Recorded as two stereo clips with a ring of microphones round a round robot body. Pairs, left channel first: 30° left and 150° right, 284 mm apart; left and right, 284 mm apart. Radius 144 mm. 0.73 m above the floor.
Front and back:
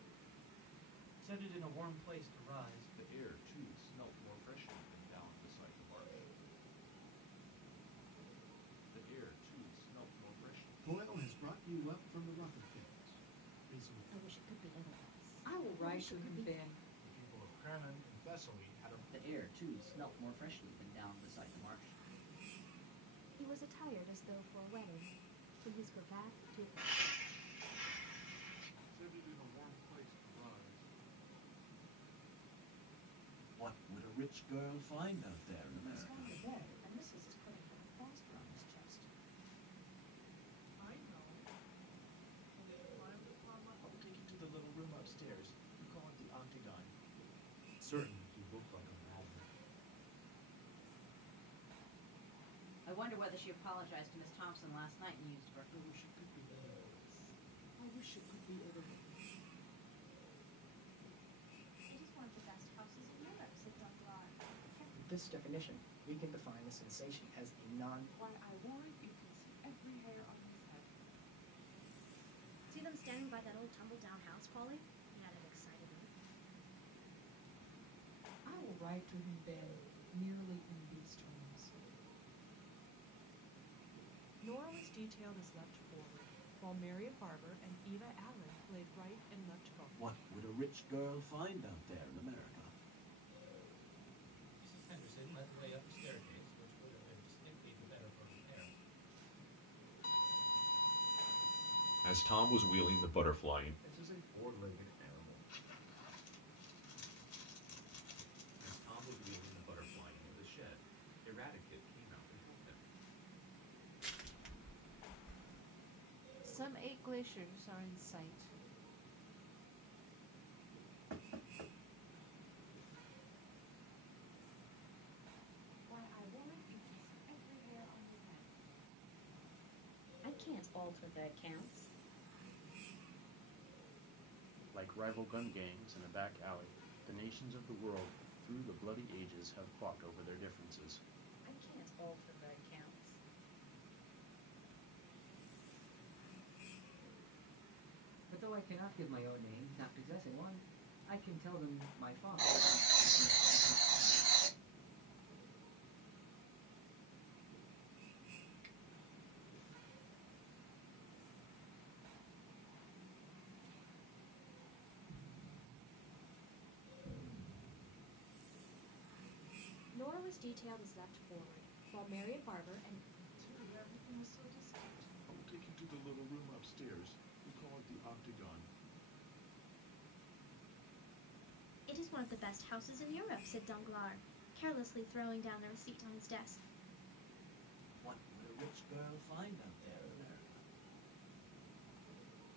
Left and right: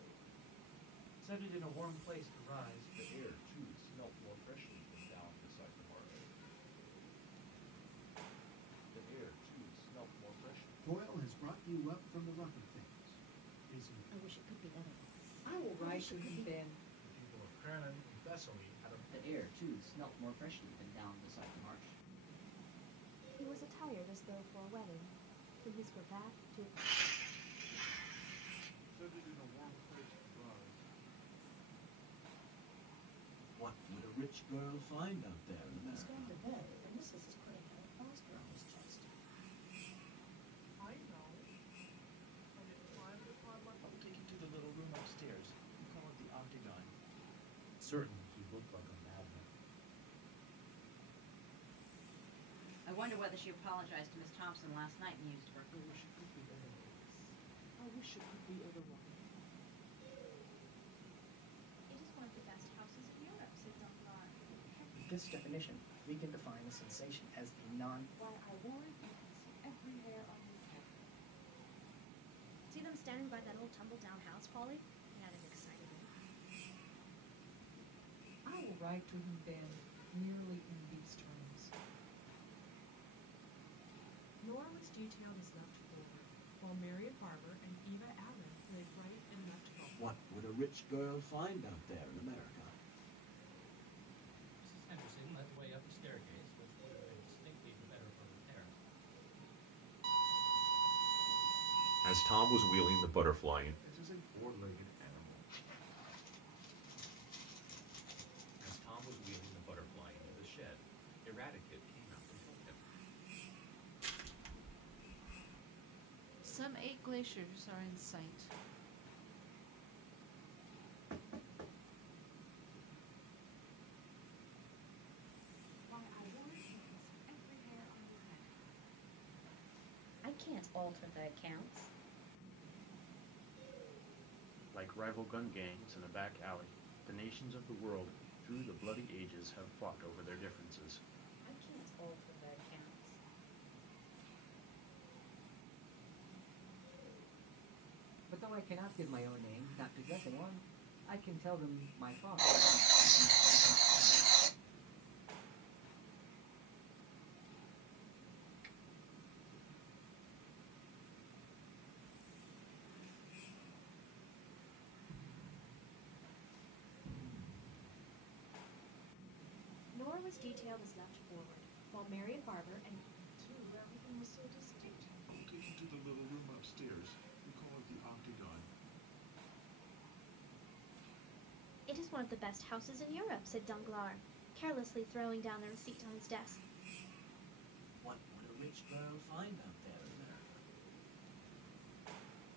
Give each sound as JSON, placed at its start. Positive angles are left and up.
{"t": 1.2, "sound": "a man speaking", "azimuth_deg": 165, "distance_m": 1.3}
{"t": 3.0, "sound": "a man speaking", "azimuth_deg": 40, "distance_m": 0.7}
{"t": 8.9, "sound": "a man speaking", "azimuth_deg": 20, "distance_m": 0.7}
{"t": 10.8, "sound": "a man speaking", "azimuth_deg": -155, "distance_m": 1.2}
{"t": 14.1, "sound": "a woman speaking", "azimuth_deg": -120, "distance_m": 0.6}
{"t": 15.4, "sound": "a woman speaking", "azimuth_deg": 45, "distance_m": 0.7}
{"t": 17.0, "sound": "a man speaking", "azimuth_deg": -130, "distance_m": 1.8}
{"t": 19.1, "sound": "a man speaking", "azimuth_deg": -150, "distance_m": 1.1}
{"t": 23.4, "sound": "a woman speaking", "azimuth_deg": -165, "distance_m": 0.6}
{"t": 26.8, "sound": "laughter", "azimuth_deg": -65, "distance_m": 1.3}
{"t": 28.9, "sound": "a man speaking", "azimuth_deg": -175, "distance_m": 0.8}
{"t": 33.6, "sound": "a man speaking", "azimuth_deg": 125, "distance_m": 1.1}
{"t": 35.9, "sound": "a woman speaking", "azimuth_deg": -120, "distance_m": 1.4}
{"t": 40.8, "sound": "a woman speaking", "azimuth_deg": 180, "distance_m": 1.3}
{"t": 43.8, "sound": "a man speaking", "azimuth_deg": -40, "distance_m": 0.9}
{"t": 47.8, "sound": "a man speaking", "azimuth_deg": -120, "distance_m": 1.1}
{"t": 52.9, "sound": "a woman speaking", "azimuth_deg": -45, "distance_m": 1.0}
{"t": 55.7, "sound": "a woman speaking", "azimuth_deg": 30, "distance_m": 0.5}
{"t": 61.9, "sound": "a woman speaking", "azimuth_deg": -130, "distance_m": 1.6}
{"t": 64.9, "sound": "a man speaking", "azimuth_deg": 150, "distance_m": 1.0}
{"t": 68.2, "sound": "a woman speaking", "azimuth_deg": 40, "distance_m": 0.8}
{"t": 72.7, "sound": "a woman speaking", "azimuth_deg": -130, "distance_m": 0.7}
{"t": 78.5, "sound": "a woman speaking", "azimuth_deg": -120, "distance_m": 1.4}
{"t": 84.4, "sound": "a woman speaking", "azimuth_deg": 120, "distance_m": 0.6}
{"t": 90.0, "sound": "a man speaking", "azimuth_deg": 135, "distance_m": 1.0}
{"t": 94.6, "sound": "a man speaking", "azimuth_deg": -125, "distance_m": 1.7}
{"t": 100.0, "sound": "a violin", "azimuth_deg": -30, "distance_m": 0.5}
{"t": 102.0, "sound": "a man speaking", "azimuth_deg": -20, "distance_m": 0.6}
{"t": 103.8, "sound": "a man speaking", "azimuth_deg": -130, "distance_m": 1.5}
{"t": 105.5, "sound": "a zipper", "azimuth_deg": 40, "distance_m": 0.6}
{"t": 108.6, "sound": "a man speaking", "azimuth_deg": 180, "distance_m": 1.2}
{"t": 114.0, "sound": "crushing", "azimuth_deg": -65, "distance_m": 1.1}
{"t": 116.4, "sound": "a woman speaking", "azimuth_deg": -70, "distance_m": 0.5}
{"t": 121.1, "sound": "knocking", "azimuth_deg": -145, "distance_m": 1.4}
{"t": 125.9, "sound": "a woman speaking", "azimuth_deg": -140, "distance_m": 1.7}
{"t": 130.2, "sound": "a woman speaking", "azimuth_deg": -35, "distance_m": 0.7}
{"t": 134.7, "sound": "a man speaking", "azimuth_deg": 165, "distance_m": 0.5}
{"t": 141.4, "sound": "a woman speaking", "azimuth_deg": 50, "distance_m": 0.8}
{"t": 148.3, "sound": "a man speaking", "azimuth_deg": -100, "distance_m": 0.8}
{"t": 152.4, "sound": "writing", "azimuth_deg": -100, "distance_m": 0.5}
{"t": 158.6, "sound": "a finger snap", "azimuth_deg": -105, "distance_m": 0.8}
{"t": 165.1, "sound": "an explosion", "azimuth_deg": -100, "distance_m": 0.8}
{"t": 169.9, "sound": "a woman speaking", "azimuth_deg": 85, "distance_m": 0.7}
{"t": 173.2, "sound": "a woman speaking", "azimuth_deg": -140, "distance_m": 1.6}
{"t": 175.3, "sound": "a man speaking", "azimuth_deg": -60, "distance_m": 1.2}
{"t": 181.9, "sound": "a woman speaking", "azimuth_deg": 5, "distance_m": 0.6}
{"t": 188.0, "sound": "a man speaking", "azimuth_deg": -105, "distance_m": 1.5}